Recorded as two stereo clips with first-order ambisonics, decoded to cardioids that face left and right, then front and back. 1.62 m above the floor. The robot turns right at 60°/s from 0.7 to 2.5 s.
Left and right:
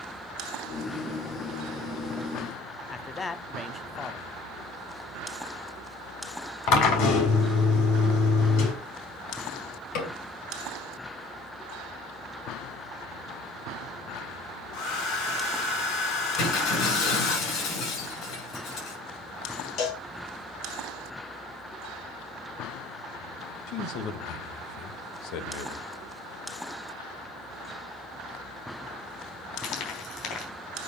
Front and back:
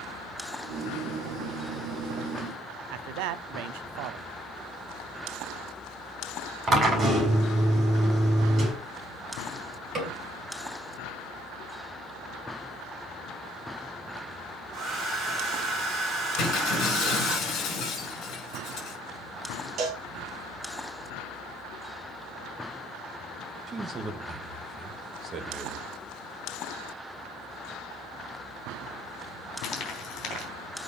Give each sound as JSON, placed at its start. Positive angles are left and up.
{"t": 2.9, "sound": "a man speaking", "azimuth_deg": 170, "distance_m": 0.6}
{"t": 6.7, "sound": "a drill", "azimuth_deg": 115, "distance_m": 3.5}
{"t": 9.9, "sound": "a snare drum", "azimuth_deg": 115, "distance_m": 3.0}
{"t": 14.7, "sound": "a hair dryer", "azimuth_deg": 115, "distance_m": 3.0}
{"t": 16.4, "sound": "breaking glass", "azimuth_deg": 45, "distance_m": 5.5}
{"t": 19.8, "sound": "a cowbell", "azimuth_deg": 130, "distance_m": 2.5}
{"t": 23.7, "sound": "a man speaking", "azimuth_deg": 115, "distance_m": 1.4}
{"t": 29.6, "sound": "frying", "azimuth_deg": 50, "distance_m": 3.5}